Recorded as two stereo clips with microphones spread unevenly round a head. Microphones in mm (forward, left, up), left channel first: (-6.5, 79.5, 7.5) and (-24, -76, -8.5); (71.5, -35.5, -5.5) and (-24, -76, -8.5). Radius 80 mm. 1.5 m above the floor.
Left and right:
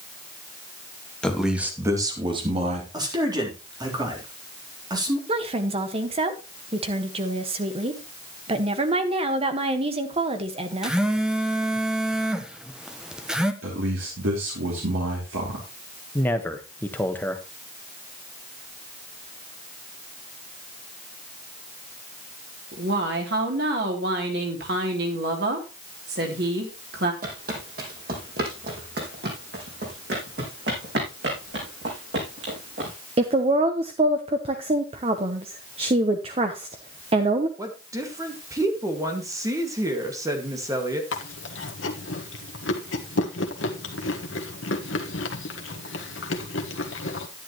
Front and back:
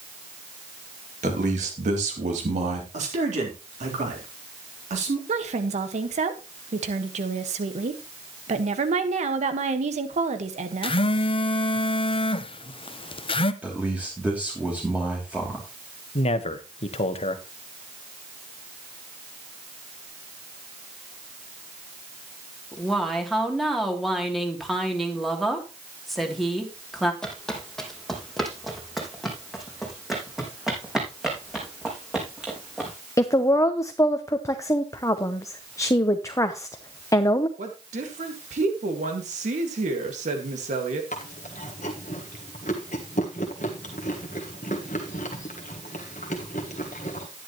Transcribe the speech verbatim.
At least this was my... A sturgeon, I cried. A sm- My friends all think so, returned Julius sweetly. But never mind now about my amusing qualities, Edna. At least this was my thought. Never, he told her. Why, how now, whining, pining lover? Said he, clap. If the world was full of perplexing problems, she would trust, and only... What different people one sees here, said Miss Elliot.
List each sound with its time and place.
1.2 s a man speaking: 170° left, 2.5 m; by 2.8 s 145° right, 3.5 m
2.9 s a man speaking: 160° right, 3.5 m
5.3 s a woman speaking: 150° right, 1.5 m
10.8 s a phone buzzing: 10° right, 0.9 m
13.6 s a man speaking: 80° right, 3 m
16.1 s a man speaking: 5° left, 1.2 m
22.7 s a woman speaking: 65° right, 3 m
27.2 s footsteps: 60° right, 3.5 m; by 33.0 s 75° right, 6 m
33.2 s a woman speaking: 40° right, 0.9 m
37.6 s a woman speaking: 170° right, 1.9 m
41.1 s chewing: 70° left, 1.5 m